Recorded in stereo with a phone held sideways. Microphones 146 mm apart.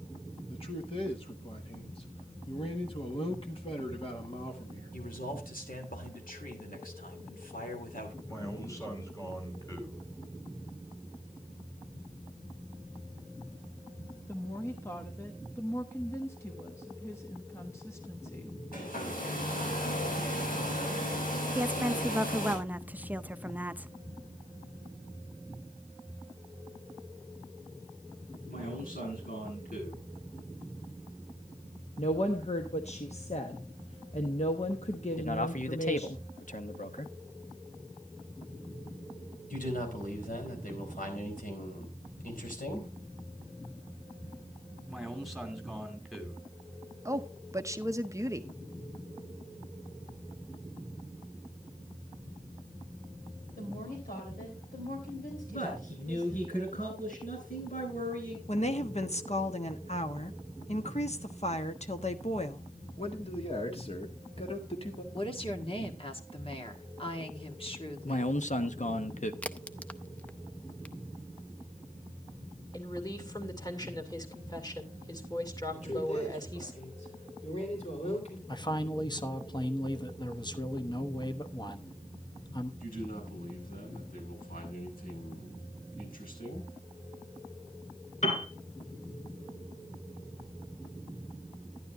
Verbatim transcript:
The truth is, replied Haynes, we ran into a lone Confederate about a mile from here. He resolved to stand behind a tree the next time and fire without... My own son's gone, too. The more he thought of it, the more convinced he was of his inconsistency. He has friends who love her well enough to shield her from that. My own son's gone, too. No one heard what she said, and no one could give Did not offer you the table, returned the broker. You do not believe, then, that they will find anything interesting? My own son's gone, too. Oh, but she was a beauty. The more he thought of it, the more convinced he was. But he knew he could accomplish nothing by worrying. When they have been scalding an hour, increase the fire till they boil. Went into the yard, sir. Got up the two... What is your name? Asked the mayor, eyeing him shrewdly. My own son's gone, too. In relief from the tension of his confession, his voice dropped lower as he said, We ran into a little... I finally saw plainly that there was really no way but one. I'm... You do not believe, then, that they will find anything interesting?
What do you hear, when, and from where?
0.5 s a man speaking: 40° left (ahead or behind), 1.4 m
4.9 s a man speaking: 75° left (ahead or behind), 3 m
8.2 s a man speaking: 20° left (ahead or behind), 4 m
14.3 s a woman speaking: 15° left (ahead or behind), 1.2 m
18.7 s a hair dryer: 80° left, 6.5 m
21.6 s a woman speaking: 10° right (ahead or behind), 0.5 m
28.5 s a man speaking: 85° left, 9.5 m
32.0 s a woman speaking: 50° left (ahead or behind), 1.0 m
35.2 s a man speaking: 60° left (ahead or behind), 0.9 m
39.5 s a man speaking: 75° left (ahead or behind), 4 m
44.9 s a man speaking: centre (ahead or behind), 2.5 m
47.0 s a woman speaking: 20° right (ahead or behind), 0.7 m
53.6 s a woman speaking: 75° left (ahead or behind), 3.5 m
55.5 s a man speaking: 65° left (ahead or behind), 8 m
58.5 s a woman speaking: 50° left (ahead or behind), 1.1 m
63.0 s a man speaking: 45° left (ahead or behind), 1.7 m
65.1 s a woman speaking: 40° left (ahead or behind), 1.6 m
68.0 s a man speaking: 55° left (ahead or behind), 0.9 m
69.4 s a crack: 10° left (ahead or behind), 0.5 m
72.7 s a woman speaking: 25° left (ahead or behind), 2.5 m
75.7 s a man speaking: 50° left (ahead or behind), 3.5 m
78.5 s a man speaking: 30° left (ahead or behind), 1.0 m
82.8 s a man speaking: 80° left, 6 m
88.2 s a piano: 55° left (ahead or behind), 2.5 m